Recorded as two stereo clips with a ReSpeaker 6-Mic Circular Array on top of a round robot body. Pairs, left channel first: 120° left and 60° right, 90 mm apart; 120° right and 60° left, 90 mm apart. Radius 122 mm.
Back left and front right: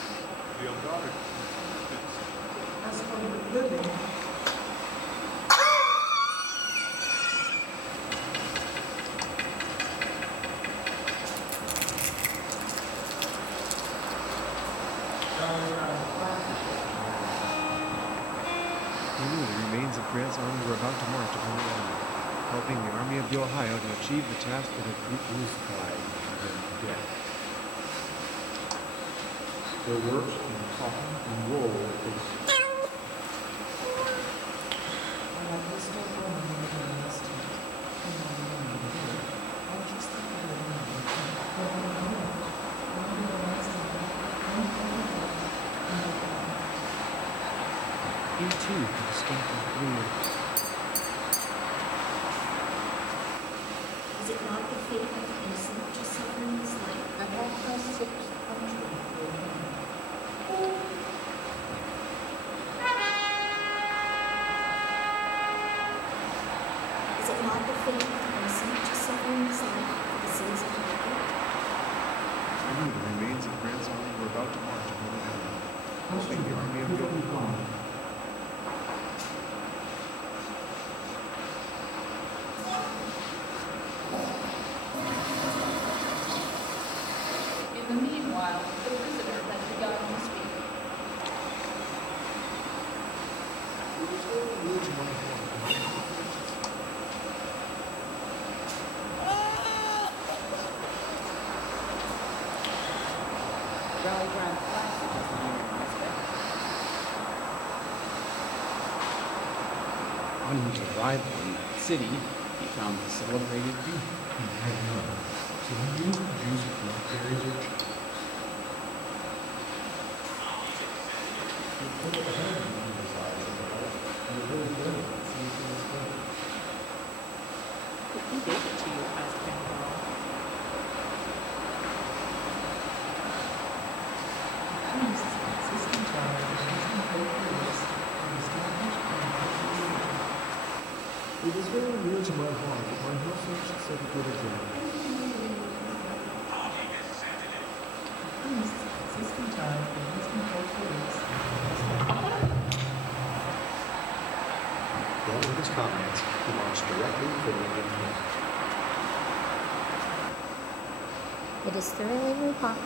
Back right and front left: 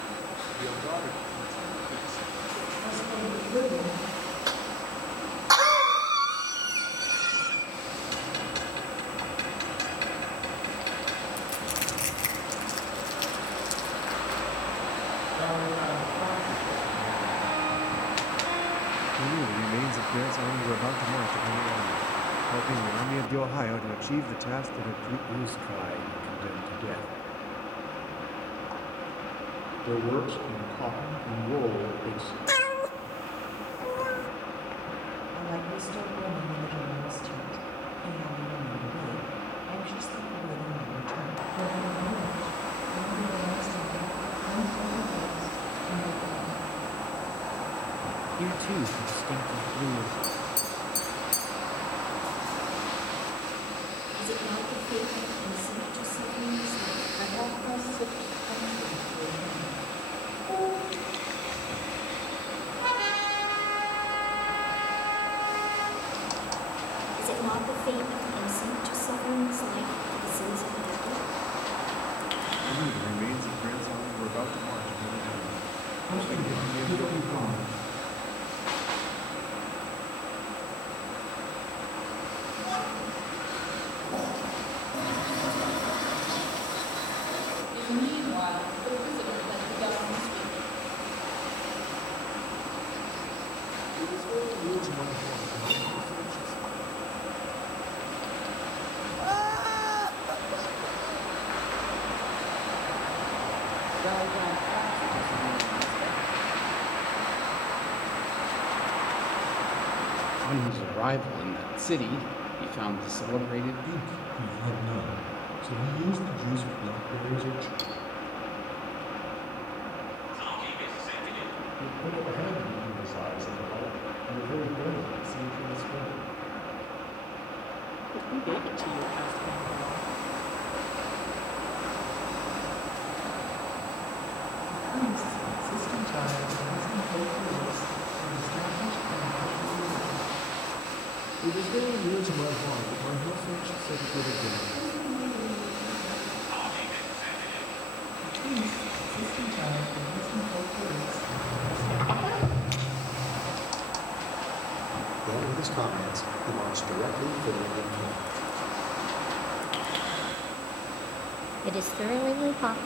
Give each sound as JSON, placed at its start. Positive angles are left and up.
{"t": 0.6, "sound": "a man speaking", "azimuth_deg": 15, "distance_m": 1.5}
{"t": 2.8, "sound": "a woman speaking", "azimuth_deg": 10, "distance_m": 5.5}
{"t": 4.5, "sound": "a cough", "azimuth_deg": 80, "distance_m": 1.1}
{"t": 8.1, "sound": "ticking", "azimuth_deg": 20, "distance_m": 6.0}
{"t": 11.4, "sound": "crushing", "azimuth_deg": -80, "distance_m": 1.9}
{"t": 15.3, "sound": "a woman speaking", "azimuth_deg": 0, "distance_m": 9.0}
{"t": 17.4, "sound": "a violin", "azimuth_deg": 105, "distance_m": 0.6}
{"t": 19.2, "sound": "a man speaking", "azimuth_deg": -130, "distance_m": 0.6}
{"t": 25.3, "sound": "a man speaking", "azimuth_deg": 0, "distance_m": 1.0}
{"t": 29.9, "sound": "a man speaking", "azimuth_deg": -115, "distance_m": 2.5}
{"t": 32.5, "sound": "a cat meowing", "azimuth_deg": -65, "distance_m": 0.7}
{"t": 35.4, "sound": "a woman speaking", "azimuth_deg": -15, "distance_m": 3.0}
{"t": 41.6, "sound": "a woman speaking", "azimuth_deg": -75, "distance_m": 7.0}
{"t": 48.4, "sound": "a man speaking", "azimuth_deg": 10, "distance_m": 0.7}
{"t": 50.2, "sound": "tapping", "azimuth_deg": -90, "distance_m": 6.5}
{"t": 54.2, "sound": "a woman speaking", "azimuth_deg": 40, "distance_m": 4.0}
{"t": 57.2, "sound": "a woman speaking", "azimuth_deg": -105, "distance_m": 3.0}
{"t": 60.5, "sound": "a piano", "azimuth_deg": -40, "distance_m": 3.0}
{"t": 62.8, "sound": "a trumpet", "azimuth_deg": 15, "distance_m": 7.5}
{"t": 67.2, "sound": "a woman speaking", "azimuth_deg": -115, "distance_m": 3.0}
{"t": 72.6, "sound": "a man speaking", "azimuth_deg": -165, "distance_m": 1.5}
{"t": 76.1, "sound": "a man speaking", "azimuth_deg": -10, "distance_m": 5.0}
{"t": 82.6, "sound": "a child speaking", "azimuth_deg": -75, "distance_m": 4.5}
{"t": 84.0, "sound": "a toilet flushing", "azimuth_deg": -85, "distance_m": 3.0}
{"t": 87.7, "sound": "a woman speaking", "azimuth_deg": 25, "distance_m": 3.0}
{"t": 94.0, "sound": "a man speaking", "azimuth_deg": -80, "distance_m": 2.0}
{"t": 95.6, "sound": "a guitar", "azimuth_deg": 15, "distance_m": 5.0}
{"t": 99.2, "sound": "crying", "azimuth_deg": 115, "distance_m": 0.6}
{"t": 104.0, "sound": "a woman speaking", "azimuth_deg": 65, "distance_m": 1.3}
{"t": 110.4, "sound": "a man speaking", "azimuth_deg": 180, "distance_m": 1.0}
{"t": 113.8, "sound": "a man speaking", "azimuth_deg": 35, "distance_m": 4.0}
{"t": 117.8, "sound": "cutlery clinking", "azimuth_deg": 0, "distance_m": 3.5}
{"t": 120.3, "sound": "whispering", "azimuth_deg": -40, "distance_m": 9.0}
{"t": 121.8, "sound": "a man speaking", "azimuth_deg": -40, "distance_m": 4.0}
{"t": 128.1, "sound": "a woman speaking", "azimuth_deg": -145, "distance_m": 1.6}
{"t": 134.7, "sound": "a woman speaking", "azimuth_deg": -50, "distance_m": 4.0}
{"t": 141.4, "sound": "a man speaking", "azimuth_deg": -95, "distance_m": 2.0}
{"t": 144.7, "sound": "a woman speaking", "azimuth_deg": 20, "distance_m": 9.0}
{"t": 146.5, "sound": "whispering", "azimuth_deg": -10, "distance_m": 4.0}
{"t": 148.2, "sound": "a woman speaking", "azimuth_deg": 25, "distance_m": 4.5}
{"t": 151.2, "sound": "a squeak", "azimuth_deg": -55, "distance_m": 5.0}
{"t": 155.3, "sound": "a man speaking", "azimuth_deg": 20, "distance_m": 1.6}
{"t": 161.6, "sound": "a woman speaking", "azimuth_deg": 130, "distance_m": 0.7}